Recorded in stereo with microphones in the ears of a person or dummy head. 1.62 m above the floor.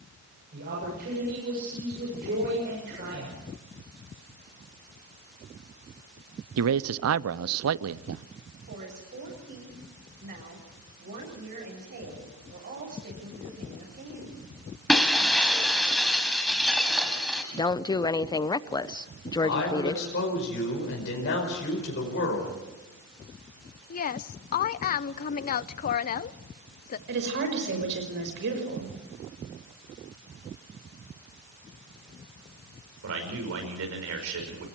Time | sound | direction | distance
0.5 | a man speaking | 55° right (ahead or behind) | 7 m
6.6 | a man speaking | 80° right | 0.6 m
8.7 | a woman speaking | 50° right (ahead or behind) | 7.5 m
14.9 | breaking glass | 5° left (ahead or behind) | 3 m
17.5 | a woman speaking | 25° left (ahead or behind) | 0.7 m
19.4 | a man speaking | 65° left (ahead or behind) | 5.5 m
23.9 | a woman speaking | 50° left (ahead or behind) | 0.7 m
27.1 | a woman speaking | 65° right (ahead or behind) | 6 m
33.0 | a man speaking | 70° right (ahead or behind) | 6 m